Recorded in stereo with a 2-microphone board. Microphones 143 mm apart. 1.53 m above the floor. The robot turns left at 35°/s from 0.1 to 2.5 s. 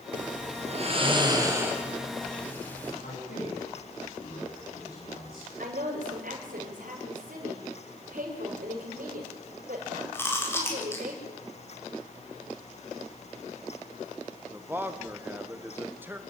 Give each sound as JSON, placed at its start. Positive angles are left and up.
{"t": 0.1, "sound": "snoring", "azimuth_deg": -110, "distance_m": 4.5}
{"t": 3.0, "sound": "a man speaking", "side_deg": 85, "distance_m": 9.0}
{"t": 5.6, "sound": "a woman speaking", "side_deg": -90, "distance_m": 6.0}
{"t": 10.1, "sound": "chewing", "side_deg": 15, "distance_m": 4.5}
{"t": 14.5, "sound": "a man speaking", "side_deg": -15, "distance_m": 1.7}